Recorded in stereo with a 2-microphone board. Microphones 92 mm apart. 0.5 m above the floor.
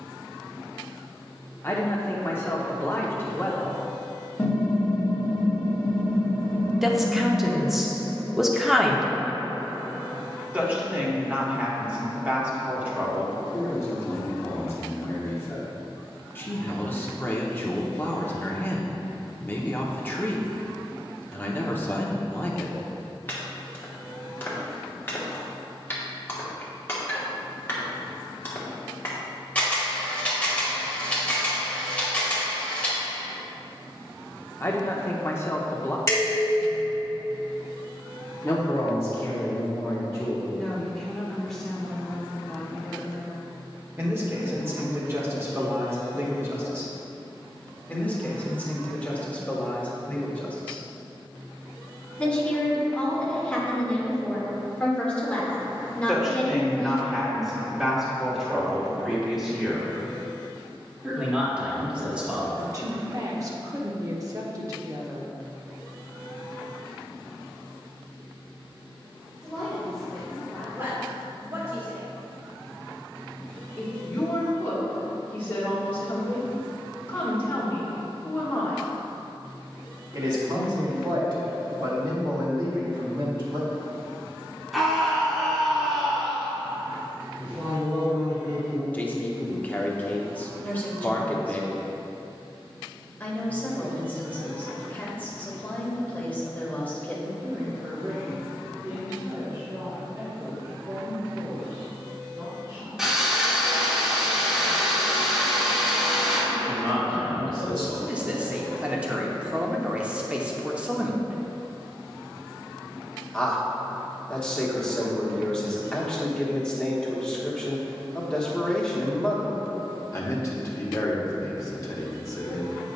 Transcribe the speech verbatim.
I do not think myself obliged to dwell. Death's countenance was kind. Such thing not happened since the fast hall trouble. Clara was reflecting on something Mary said. She held a spray of jeweled flowers in her hand, maybe off the tree, and I never saw anything like it. I do not think myself obliged. No girl must carry a memorial jewel. Now, you cannot understand what I'm going through, Bonnie, but... In this case, it seems that justice belies legal justice. In this case, it seems that justice belies legal justice. Then she narrated all that had happened the night before, from first to last. Not Such thing not happened since the fast hall trouble of the previous year. Certainly not, Diamond, said his father. The two facts couldn't be accepted together. Why did these things happen? Well, what do you say? If you weren't Hood, he said almost humbly, come and tell me, who am I? It is clumsy in flight, but nimble in leaping from limb to limb. Jason Eagle and carried cables. Nursing Bark child. And Bailey. I know several instances of cats supplying the place of their lost kitten. Ray, the entire squad effort to form force, not cheat. Certainly not, Diamond, said his father. What is this, a planetary parliament or a spaceport saloon? Ah, that sacred symbol of yours has actually given its name to a description of desperation and muddle. I meant him to be buried with me, said Teddy, considering.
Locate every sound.
1.6 s a man speaking: 25° left (ahead or behind), 0.9 m
4.4 s typing on a keyboard: 20° left (ahead or behind), 1.2 m
6.8 s a woman speaking: 5° right (ahead or behind), 0.7 m
10.5 s a woman speaking: 20° right (ahead or behind), 1.2 m
13.5 s a man speaking: 30° left (ahead or behind), 1.4 m
16.4 s a man speaking: 20° left (ahead or behind), 0.8 m
23.3 s chopping: 25° left (ahead or behind), 1.2 m
29.6 s a camera shutter: 15° left (ahead or behind), 1.7 m
34.6 s a man speaking: 25° left (ahead or behind), 0.7 m
36.1 s dishes clattering: 30° left (ahead or behind), 1.6 m
38.4 s a man speaking: 30° left (ahead or behind), 0.9 m
40.5 s a woman speaking: 5° left (ahead or behind), 0.7 m
44.0 s a man speaking: 30° right (ahead or behind), 1.4 m
47.9 s a man speaking: 15° left (ahead or behind), 1.3 m
52.2 s a woman speaking: 15° left (ahead or behind), 1.5 m
56.1 s a woman speaking: 5° right (ahead or behind), 1.4 m
61.0 s a man speaking: 10° right (ahead or behind), 1.5 m
62.6 s a woman speaking: 40° right (ahead or behind), 0.9 m
69.4 s a woman speaking: 5° right (ahead or behind), 1.6 m
70.7 s a woman speaking: 40° right (ahead or behind), 1.5 m
73.8 s a woman speaking: 25° left (ahead or behind), 1.5 m
80.1 s a man speaking: 50° right (ahead or behind), 1.7 m
84.7 s a scream: centre (ahead or behind), 0.9 m
87.4 s a man speaking: 50° right (ahead or behind), 1.9 m
88.9 s a man speaking: 15° left (ahead or behind), 0.7 m
90.6 s a woman speaking: 20° left (ahead or behind), 1.5 m
97.4 s a woman speaking: 40° right (ahead or behind), 1.5 m
103.0 s sawing: 5° right (ahead or behind), 1.4 m
106.5 s a man speaking: 60° right (ahead or behind), 2 m
108.0 s a man speaking: 15° right (ahead or behind), 0.8 m
113.3 s a man speaking: 10° left (ahead or behind), 1.2 m
120.1 s a man speaking: 30° left (ahead or behind), 1.2 m